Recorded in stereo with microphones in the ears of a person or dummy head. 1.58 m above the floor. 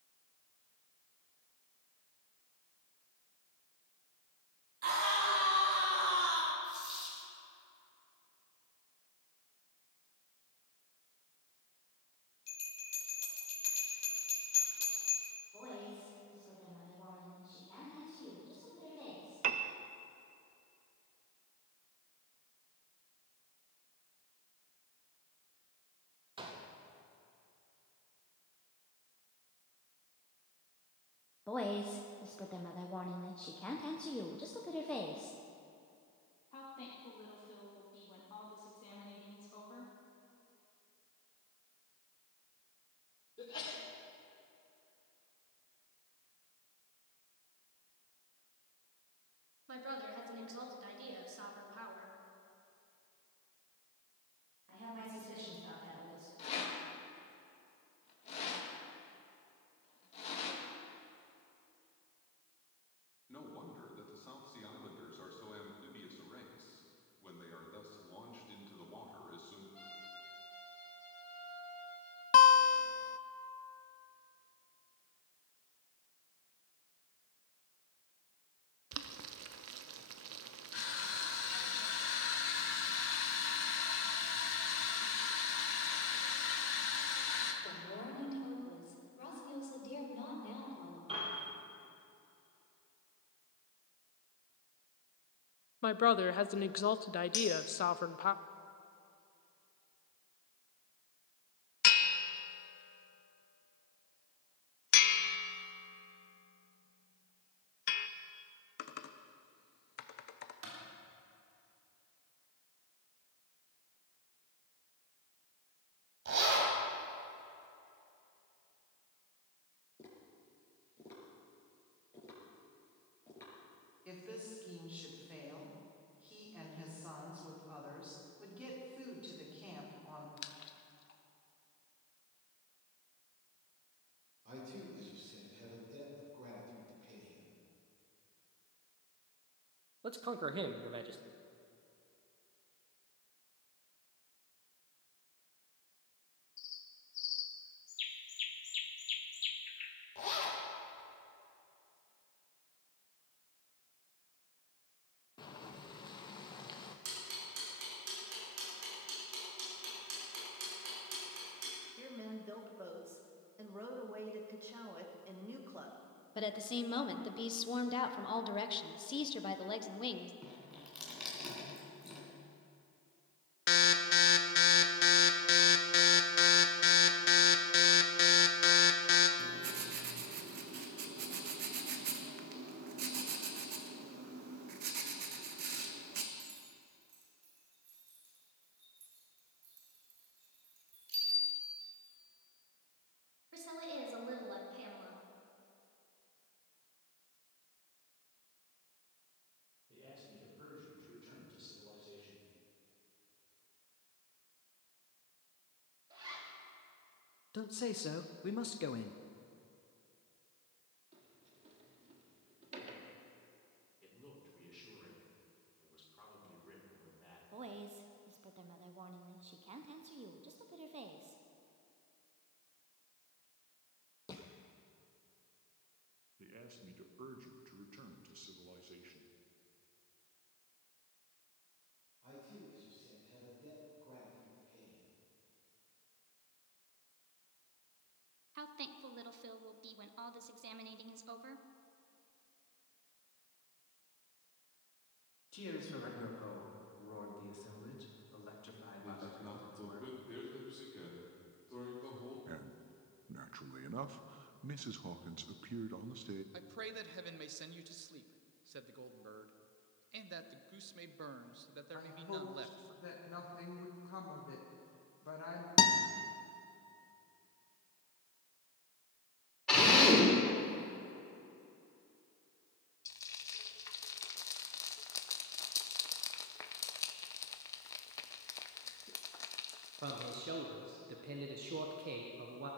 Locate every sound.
4.8 s a scream: 50° right (ahead or behind), 3 m; by 6.5 s 65° right (ahead or behind), 3.5 m
6.6 s a dropped coin: 5° right (ahead or behind), 4.5 m
12.5 s a bell: 35° left (ahead or behind), 3.5 m
15.5 s a woman speaking: centre (ahead or behind), 6.5 m
19.4 s a piano: 40° right (ahead or behind), 0.7 m
26.4 s a gunshot: 25° right (ahead or behind), 1.6 m
31.5 s a woman speaking: 5° left (ahead or behind), 1.0 m
36.5 s a woman speaking: 30° left (ahead or behind), 3 m
43.4 s a sneeze: 25° left (ahead or behind), 5.5 m
49.7 s a woman speaking: 80° right, 2.5 m
54.7 s a woman speaking: 50° right (ahead or behind), 6 m
56.4 s a rattle: 35° left (ahead or behind), 2.5 m
63.3 s a man speaking: 10° left (ahead or behind), 3 m
69.7 s a trumpet: 5° left (ahead or behind), 4 m
72.3 s a guitar: 40° left (ahead or behind), 0.6 m
78.9 s boiling: 75° right (ahead or behind), 0.7 m
80.7 s crushing: 80° left, 2 m
87.6 s a woman speaking: 50° left (ahead or behind), 6 m
91.1 s a piano: 35° right (ahead or behind), 7 m
95.8 s a woman speaking: 50° left (ahead or behind), 0.6 m
97.3 s a clink: 20° left (ahead or behind), 1.0 m
101.8 s a bell: 55° left (ahead or behind), 0.7 m
108.8 s typing on a keyboard: 60° left (ahead or behind), 0.8 m
110.6 s a clap: 80° right, 3.5 m
116.2 s a zipper: 65° right (ahead or behind), 3.5 m
120.0 s tapping: 15° left (ahead or behind), 5 m
124.0 s a woman speaking: 5° right (ahead or behind), 4 m
130.4 s a splash: 55° left (ahead or behind), 1.1 m
134.4 s a man speaking: 45° right (ahead or behind), 6 m
140.0 s a man speaking: 25° right (ahead or behind), 0.8 m
146.6 s a bird: 40° left (ahead or behind), 1.6 m
150.2 s a zipper: 45° left (ahead or behind), 2.5 m
155.4 s boiling: 25° left (ahead or behind), 1.0 m
157.1 s ticking: 85° right, 5.5 m
162.0 s a woman speaking: 15° right (ahead or behind), 1.9 m
166.3 s a woman speaking: 25° left (ahead or behind), 1.0 m
170.4 s dripping: 5° right (ahead or behind), 3.5 m
173.7 s an alarm: 55° left (ahead or behind), 1.4 m
179.4 s writing: 55° right (ahead or behind), 1.3 m
186.4 s keys jangling: 65° right (ahead or behind), 5.5 m
191.1 s a bicycle bell: 30° right (ahead or behind), 2.5 m
193.5 s a woman speaking: 80° right, 3.5 m
199.9 s a man speaking: 25° right (ahead or behind), 6.5 m
206.1 s a zipper: 25° right (ahead or behind), 2.5 m
207.5 s a man speaking: 60° left (ahead or behind), 0.7 m
211.1 s a sliding door: 35° right (ahead or behind), 1.5 m
214.0 s a man speaking: centre (ahead or behind), 6.5 m
217.5 s a woman speaking: 30° right (ahead or behind), 0.8 m
224.3 s a thud: 20° left (ahead or behind), 2.5 m
226.4 s a man speaking: 45° right (ahead or behind), 1.3 m
232.2 s a man speaking: 35° right (ahead or behind), 6.5 m
238.6 s a woman speaking: 60° right (ahead or behind), 0.9 m
245.5 s a man speaking: 85° left, 3.5 m
249.0 s a man speaking: centre (ahead or behind), 3 m
252.5 s a man speaking: 40° right (ahead or behind), 0.5 m
256.5 s a man speaking: 65° right (ahead or behind), 0.9 m
261.9 s a woman speaking: 80° left, 1.8 m
265.8 s a guitar: 25° left (ahead or behind), 0.7 m
269.7 s a drill: 5° left (ahead or behind), 5.5 m
273.1 s frying: 15° left (ahead or behind), 0.8 m
280.0 s a man speaking: 50° right (ahead or behind), 1.2 m